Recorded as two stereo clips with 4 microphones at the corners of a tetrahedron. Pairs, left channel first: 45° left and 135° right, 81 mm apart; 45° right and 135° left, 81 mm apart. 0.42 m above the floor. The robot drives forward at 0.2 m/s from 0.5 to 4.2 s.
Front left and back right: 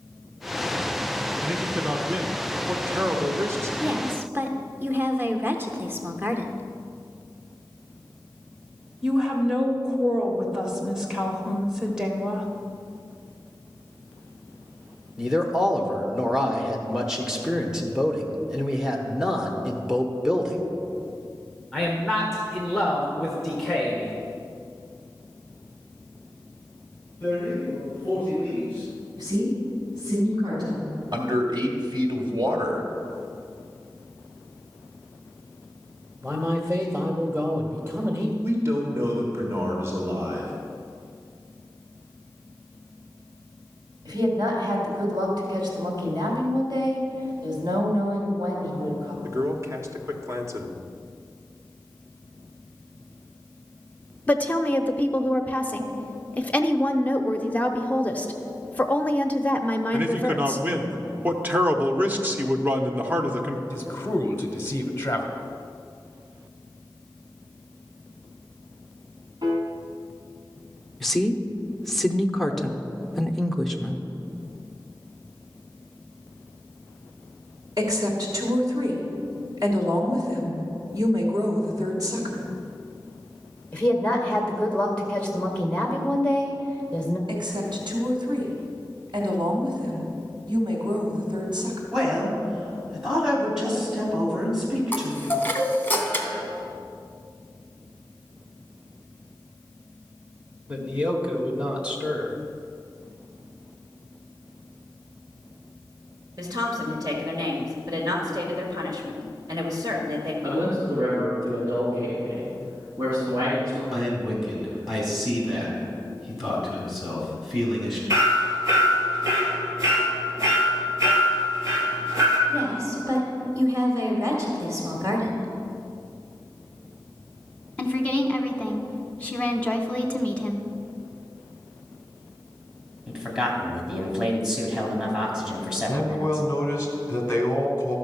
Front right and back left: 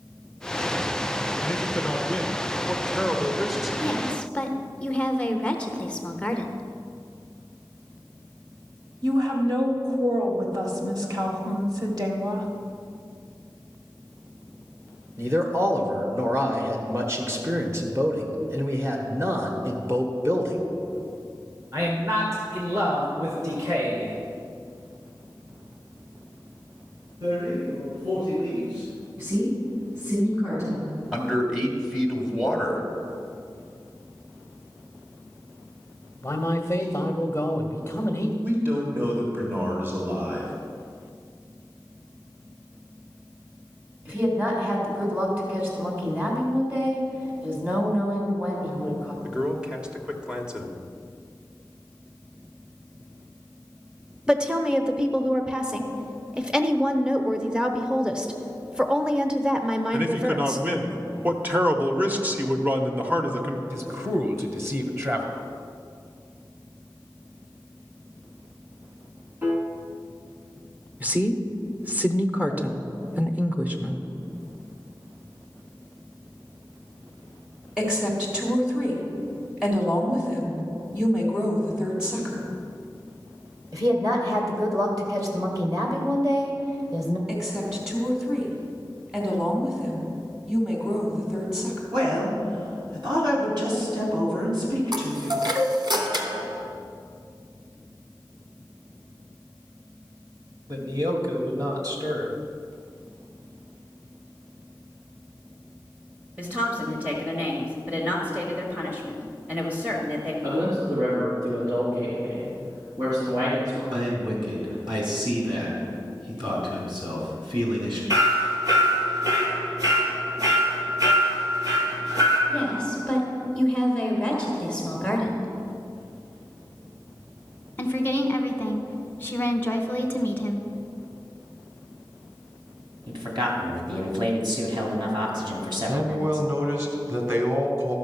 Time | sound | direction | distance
1.4 | a man speaking | 75° right | 0.8 m
3.8 | a woman speaking | 95° right | 0.9 m
9.0 | a woman speaking | 145° left | 1.8 m
15.2 | a man speaking | 145° left | 1.4 m
21.7 | a man speaking | 130° left | 1.8 m
27.2 | a man speaking | 115° left | 4.5 m
29.2 | a woman speaking | 165° right | 4 m
31.1 | a man speaking | 140° right | 1.8 m
36.2 | a man speaking | 105° right | 1.6 m
38.4 | a man speaking | 175° right | 1.6 m
44.0 | a woman speaking | 160° right | 3 m
49.2 | a man speaking | 155° right | 1.1 m
54.3 | a woman speaking | 75° left | 0.7 m
59.9 | a man speaking | straight behind | 0.9 m
63.7 | a man speaking | 95° left | 1.3 m
69.4 | a piano | 160° right | 1.3 m
71.0 | a woman speaking | 125° left | 0.8 m
77.8 | a woman speaking | 150° right | 1.9 m
83.7 | a woman speaking | 120° left | 2 m
87.3 | a woman speaking | 150° right | 2.5 m
91.9 | a woman speaking | 140° left | 4 m
94.9 | a chime | 110° left | 1.0 m
100.7 | a man speaking | 150° left | 1.7 m
106.4 | a woman speaking | 160° right | 1.5 m
110.4 | a man speaking | 175° left | 4 m
113.9 | a man speaking | 135° left | 3.5 m
118.1 | hammering | 175° left | 3 m
122.5 | a woman speaking | 115° right | 1.8 m
127.8 | a woman speaking | 15° right | 0.9 m
133.1 | a man speaking | 145° left | 2.5 m
135.9 | a man speaking | 95° left | 2 m